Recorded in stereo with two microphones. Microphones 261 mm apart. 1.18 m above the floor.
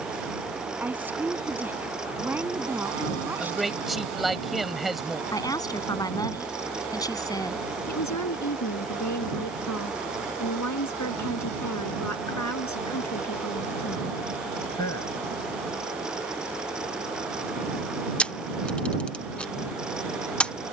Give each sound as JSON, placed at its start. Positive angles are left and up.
{"t": 0.8, "sound": "a woman speaking", "side_deg": -5}
{"t": 3.4, "sound": "a man speaking", "side_deg": 0}
{"t": 5.3, "sound": "a woman speaking", "side_deg": 15}
{"t": 7.9, "sound": "a woman speaking", "side_deg": 85}
{"t": 14.7, "sound": "a man speaking", "side_deg": 85}
{"t": 18.2, "sound": "a camera shutter", "side_deg": 5}